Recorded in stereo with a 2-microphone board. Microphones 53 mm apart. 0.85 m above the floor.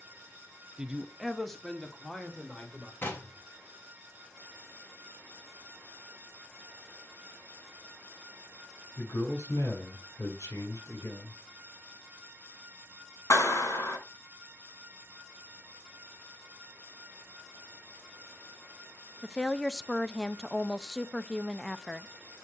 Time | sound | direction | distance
0.8 | a man speaking | 20° right (ahead or behind) | 0.6 m
3.0 | knocking | 40° left (ahead or behind) | 3 m
9.0 | a man speaking | 65° left (ahead or behind) | 6.5 m
13.3 | a clap | 90° left | 6 m
19.2 | a woman speaking | 10° left (ahead or behind) | 0.6 m